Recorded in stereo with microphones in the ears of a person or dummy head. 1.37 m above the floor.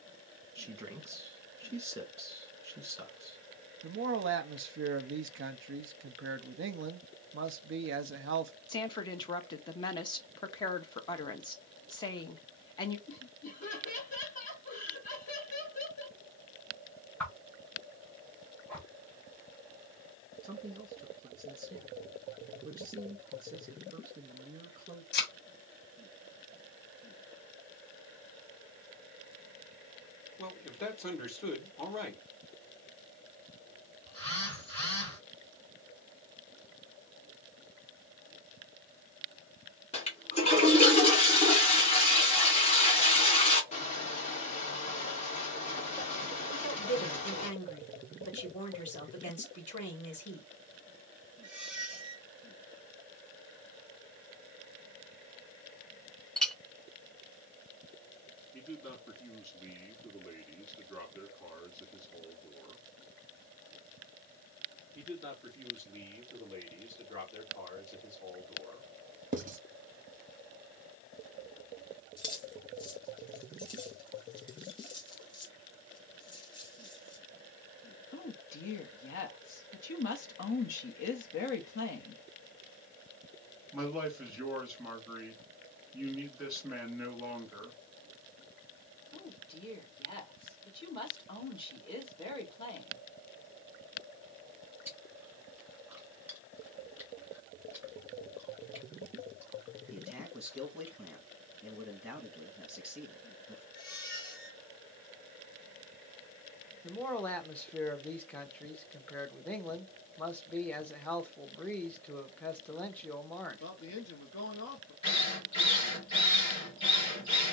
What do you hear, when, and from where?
0.6 s a man speaking: 15° right (ahead or behind), 1.4 m
3.8 s a man speaking: 60° right (ahead or behind), 0.6 m
8.7 s a woman speaking: 20° left (ahead or behind), 0.6 m
13.1 s laughter: 40° left (ahead or behind), 2 m
17.2 s a whoosh: 5° left (ahead or behind), 1.5 m
20.4 s a man speaking: 25° right (ahead or behind), 1.1 m
25.1 s a thud: 50° left (ahead or behind), 1.5 m
30.4 s a man speaking: 25° left (ahead or behind), 2 m
34.1 s a phone buzzing: 20° left (ahead or behind), 3.5 m
39.9 s a toilet flushing: 30° left (ahead or behind), 1.6 m
43.7 s crushing: 35° left (ahead or behind), 1.4 m
46.5 s a woman speaking: 30° left (ahead or behind), 2.0 m
51.4 s a squeak: 5° right (ahead or behind), 1.7 m
56.4 s a clink: 5° left (ahead or behind), 0.6 m
58.5 s a man speaking: centre (ahead or behind), 3 m
64.9 s a man speaking: 15° left (ahead or behind), 3 m
69.3 s writing: 40° right (ahead or behind), 0.7 m
72.2 s keys jangling: 25° left (ahead or behind), 0.8 m
78.1 s a woman speaking: 60° left (ahead or behind), 0.9 m
83.7 s a man speaking: 5° right (ahead or behind), 2.5 m
89.1 s a woman speaking: 20° left (ahead or behind), 2.0 m
94.8 s chewing: 10° right (ahead or behind), 1.7 m
99.9 s a man speaking: 5° right (ahead or behind), 1.9 m
103.7 s a squeak: 20° left (ahead or behind), 1.2 m
106.8 s a man speaking: 5° left (ahead or behind), 0.9 m
113.6 s a man speaking: 65° left (ahead or behind), 0.8 m
115.0 s a drill: 25° left (ahead or behind), 3 m